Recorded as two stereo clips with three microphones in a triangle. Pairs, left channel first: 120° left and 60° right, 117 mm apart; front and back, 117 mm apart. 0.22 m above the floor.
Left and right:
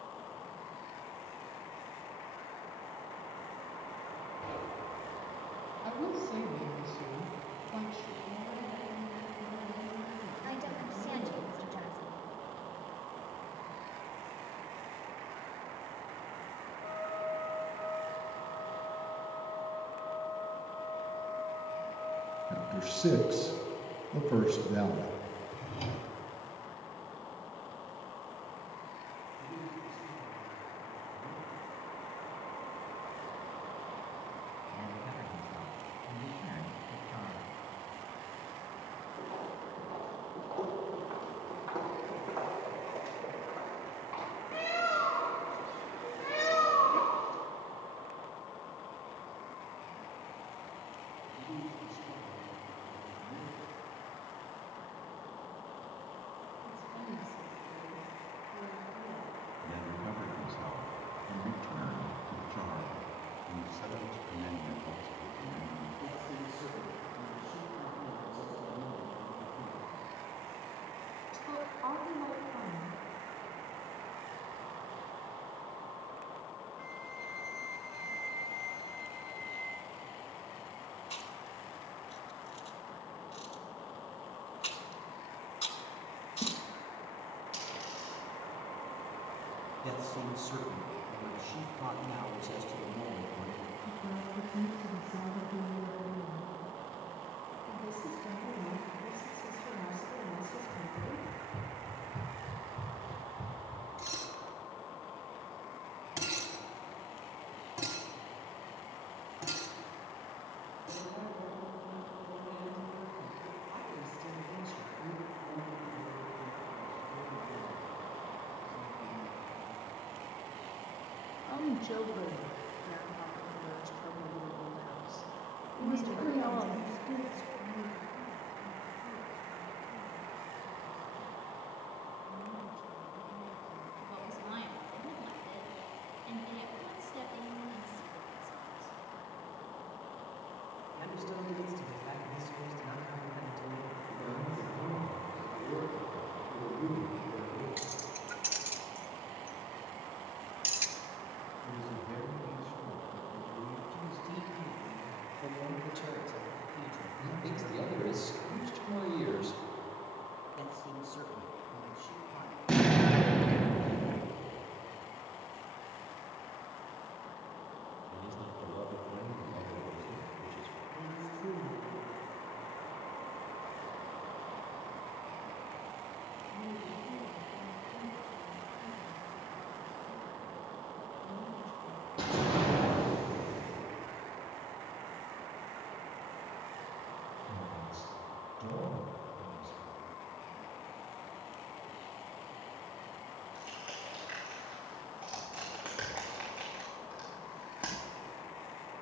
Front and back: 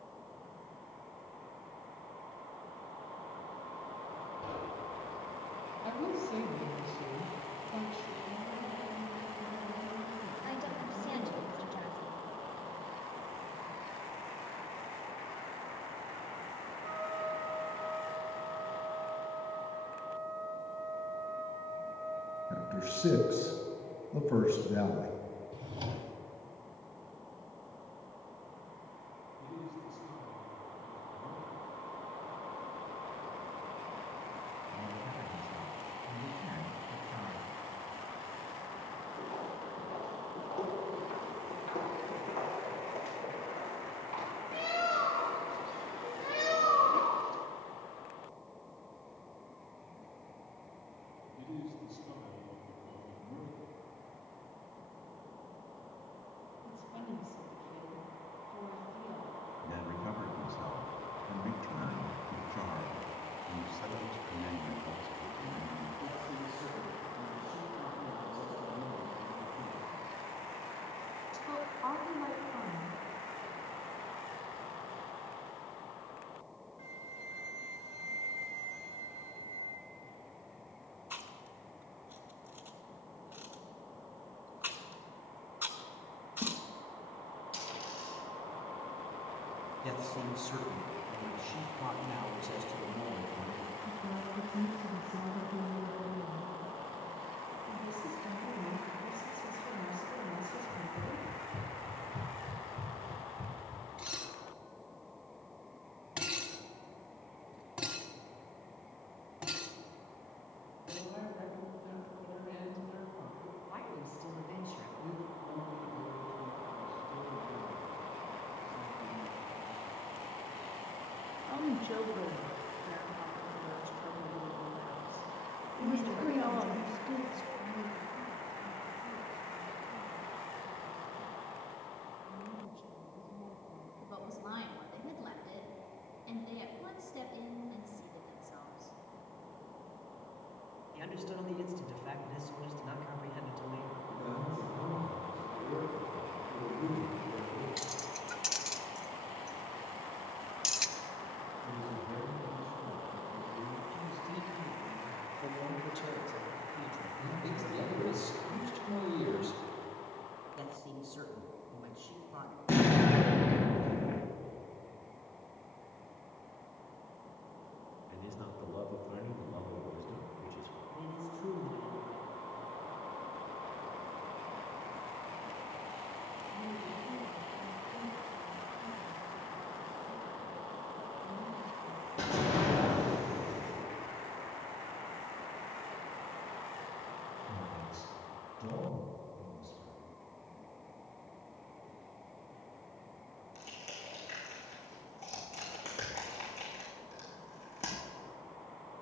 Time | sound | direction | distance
4.4 | knocking | 40° left | 4 m
5.8 | a woman speaking | 15° right | 1.9 m
8.3 | a woman speaking | 10° right | 3.5 m
10.4 | a woman speaking | 15° right | 1.7 m
16.8 | a trumpet | 50° right | 4.5 m
22.5 | a man speaking | 20° left | 1.1 m
25.5 | a drawer | 135° left | 1.3 m
29.4 | a man speaking | 45° left | 2.5 m
34.7 | a man speaking | 125° right | 1.3 m
39.2 | footsteps | 25° right | 3.5 m
44.5 | a bird | 55° left | 1.4 m
51.4 | a man speaking | 35° right | 4 m
56.6 | a woman speaking | 30° right | 3 m
59.6 | a man speaking | 55° right | 1.7 m
63.5 | a man speaking | 75° right | 1.7 m
66.0 | a man speaking | 35° right | 2.5 m
71.3 | a woman speaking | 90° right | 2.5 m
76.8 | a flute | 25° left | 1.5 m
81.1 | chewing | 110° left | 1.2 m
87.5 | a dropped coin | 40° right | 4 m
89.8 | a man speaking | 80° right | 1.8 m
93.8 | a woman speaking | straight ahead | 3 m
97.7 | a woman speaking | 40° left | 5 m
100.7 | running footsteps | 10° left | 2.5 m
104.0 | dishes clattering | 105° right | 1.0 m
110.9 | a woman speaking | 60° right | 5 m
113.7 | a woman speaking | 70° right | 1.8 m
115.0 | a man speaking | 10° left | 2.5 m
121.5 | a woman speaking | 125° left | 1.1 m
125.8 | a woman speaking | 100° right | 1.3 m
127.6 | a woman speaking | 25° right | 2 m
134.0 | a woman speaking | 50° right | 2 m
140.9 | a man speaking | 105° left | 1.6 m
144.1 | a man speaking | 15° left | 4 m
147.8 | keys jangling | 100° right | 0.7 m
151.6 | a man speaking | 150° right | 1.6 m
153.9 | a man speaking | 20° right | 3 m
157.2 | a man speaking | 30° left | 3.5 m
160.6 | a man speaking | 150° left | 1.6 m
162.7 | an explosion | 45° left | 1.1 m
168.1 | a man speaking | 60° right | 1.8 m
170.9 | a man speaking | 25° right | 3 m
176.5 | a woman speaking | 55° right | 4 m
182.2 | an explosion | 15° right | 4 m
187.5 | a man speaking | 65° right | 4 m
193.6 | crushing | 20° left | 3.5 m